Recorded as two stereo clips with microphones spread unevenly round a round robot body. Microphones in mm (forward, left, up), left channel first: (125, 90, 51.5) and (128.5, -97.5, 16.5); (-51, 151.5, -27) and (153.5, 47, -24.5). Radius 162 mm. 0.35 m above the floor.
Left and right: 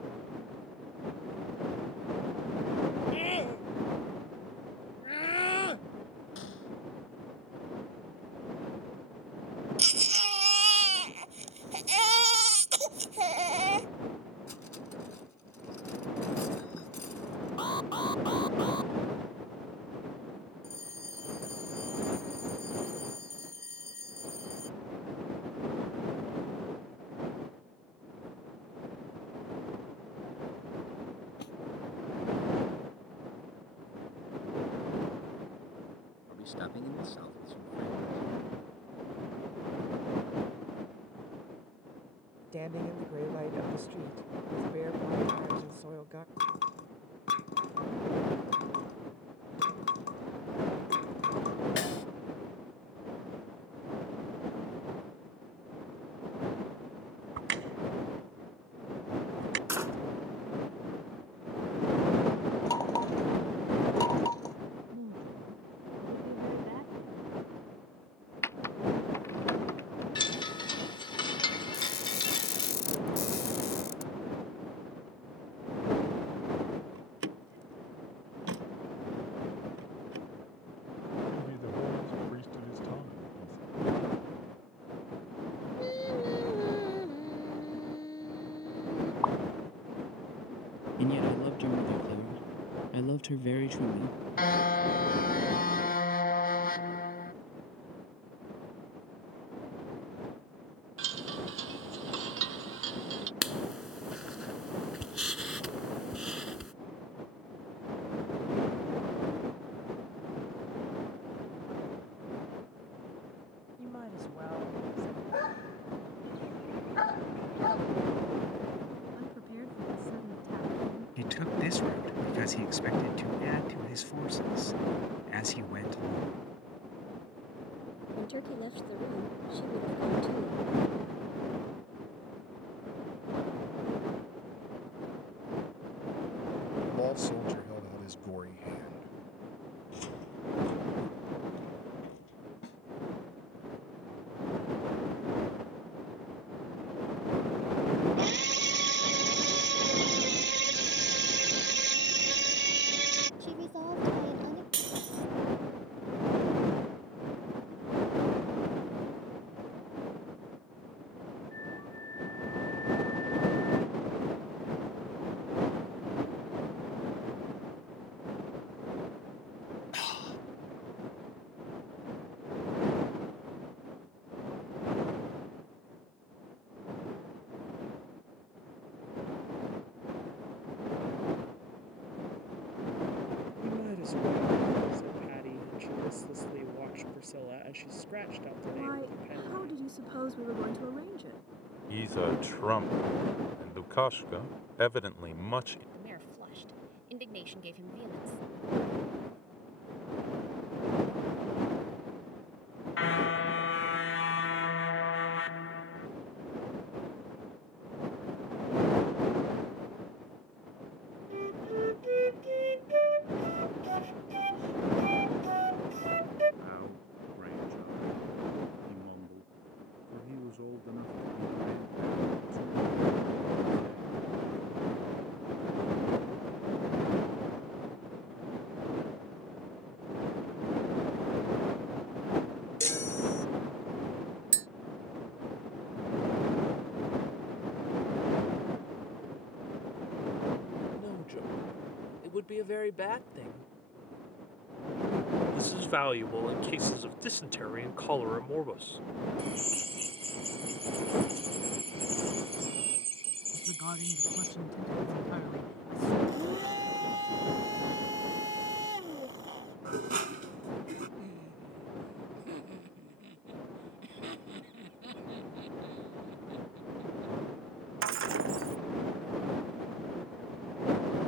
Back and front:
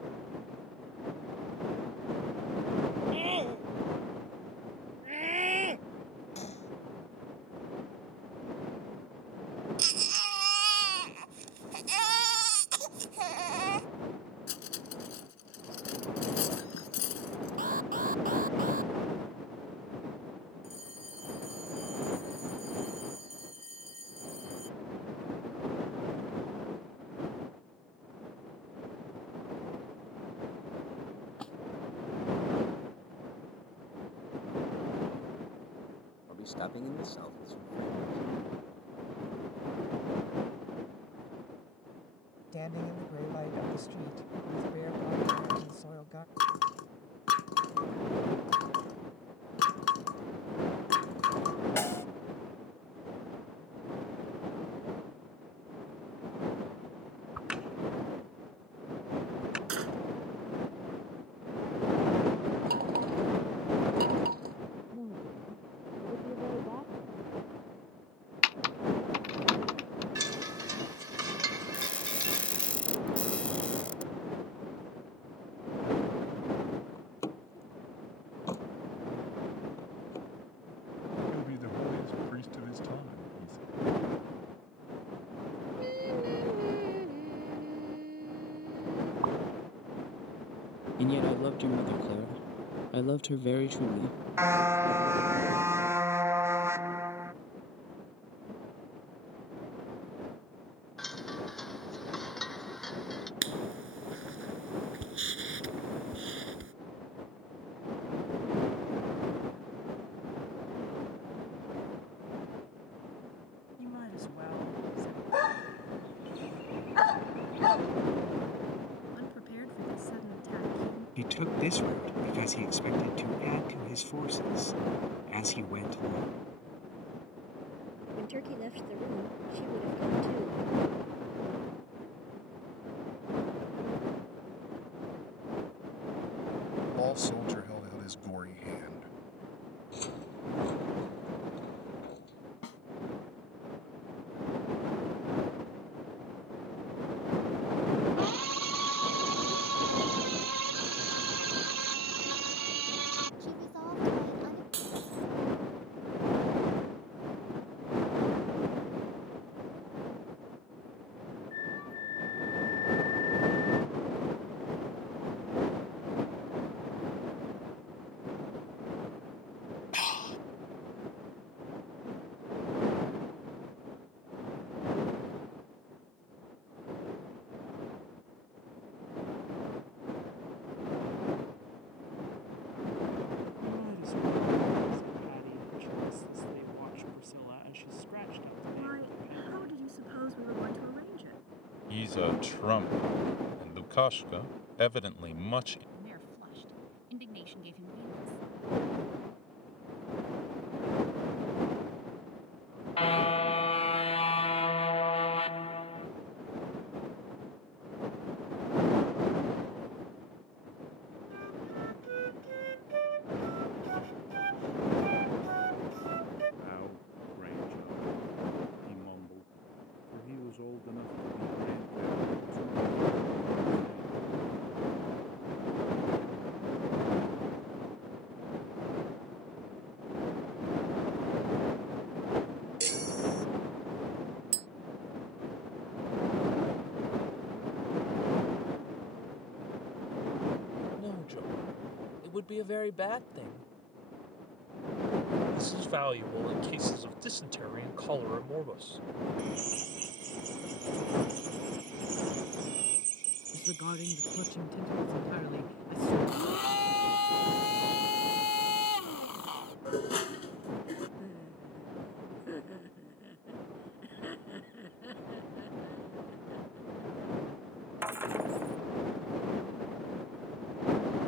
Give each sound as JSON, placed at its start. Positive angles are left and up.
{"t": 3.1, "sound": "a scream", "azimuth_deg": 35}
{"t": 6.3, "sound": "a gunshot", "azimuth_deg": 90}
{"t": 9.8, "sound": "a baby crying", "azimuth_deg": -35}
{"t": 14.5, "sound": "cutlery clinking", "azimuth_deg": 175}
{"t": 17.6, "sound": "an alarm", "azimuth_deg": 25}
{"t": 20.6, "sound": "a bell", "azimuth_deg": 35}
{"t": 31.4, "sound": "a splash", "azimuth_deg": 65}
{"t": 36.3, "sound": "a man speaking", "azimuth_deg": 85}
{"t": 42.5, "sound": "a woman speaking", "azimuth_deg": -145}
{"t": 45.2, "sound": "knocking", "azimuth_deg": 145}
{"t": 51.8, "sound": "a snare drum", "azimuth_deg": 75}
{"t": 57.4, "sound": "a crack", "azimuth_deg": -115}
{"t": 59.7, "sound": "a door slam", "azimuth_deg": -10}
{"t": 62.7, "sound": "knocking", "azimuth_deg": 20}
{"t": 64.9, "sound": "a woman speaking", "azimuth_deg": -115}
{"t": 68.4, "sound": "typing on a keyboard", "azimuth_deg": 175}
{"t": 70.2, "sound": "a chime", "azimuth_deg": 30}
{"t": 71.7, "sound": "crushing", "azimuth_deg": 70}
{"t": 77.0, "sound": "a door slam", "azimuth_deg": -125}
{"t": 81.3, "sound": "a man speaking", "azimuth_deg": 155}
{"t": 85.8, "sound": "singing", "azimuth_deg": 20}
{"t": 89.2, "sound": "a pop", "azimuth_deg": 10}
{"t": 91.0, "sound": "a woman speaking", "azimuth_deg": 115}
{"t": 94.4, "sound": "a car horn", "azimuth_deg": 50}
{"t": 101.0, "sound": "a chime", "azimuth_deg": -120}
{"t": 103.4, "sound": "writing", "azimuth_deg": 0}
{"t": 113.8, "sound": "a woman speaking", "azimuth_deg": -175}
{"t": 115.3, "sound": "a dog barking", "azimuth_deg": 150}
{"t": 119.2, "sound": "a woman speaking", "azimuth_deg": -165}
{"t": 121.2, "sound": "a man speaking", "azimuth_deg": 95}
{"t": 128.2, "sound": "a woman speaking", "azimuth_deg": 30}
{"t": 137.0, "sound": "a man speaking", "azimuth_deg": 140}
{"t": 139.9, "sound": "a cupboard door", "azimuth_deg": 110}
{"t": 142.6, "sound": "a snare drum", "azimuth_deg": 140}
{"t": 148.2, "sound": "a scream", "azimuth_deg": -70}
{"t": 153.4, "sound": "a woman speaking", "azimuth_deg": -40}
{"t": 154.7, "sound": "breaking glass", "azimuth_deg": -85}
{"t": 161.5, "sound": "a flute", "azimuth_deg": 170}
{"t": 169.9, "sound": "breathing", "azimuth_deg": 90}
{"t": 183.6, "sound": "a woman speaking", "azimuth_deg": -50}
{"t": 188.7, "sound": "a woman speaking", "azimuth_deg": -25}
{"t": 191.9, "sound": "a man speaking", "azimuth_deg": 180}
{"t": 195.9, "sound": "a woman speaking", "azimuth_deg": -75}
{"t": 203.0, "sound": "a car horn", "azimuth_deg": 90}
{"t": 211.3, "sound": "a flute", "azimuth_deg": -60}
{"t": 216.6, "sound": "a man speaking", "azimuth_deg": -140}
{"t": 232.8, "sound": "a chime", "azimuth_deg": 15}
{"t": 234.5, "sound": "tapping", "azimuth_deg": -75}
{"t": 241.0, "sound": "a woman speaking", "azimuth_deg": 110}
{"t": 245.5, "sound": "a man speaking", "azimuth_deg": -5}
{"t": 249.4, "sound": "a drill", "azimuth_deg": -30}
{"t": 253.5, "sound": "a man speaking", "azimuth_deg": 100}
{"t": 256.3, "sound": "a blender", "azimuth_deg": -165}
{"t": 259.9, "sound": "dishes clattering", "azimuth_deg": -140}
{"t": 261.2, "sound": "laughter", "azimuth_deg": -125}
{"t": 268.0, "sound": "breaking glass", "azimuth_deg": -110}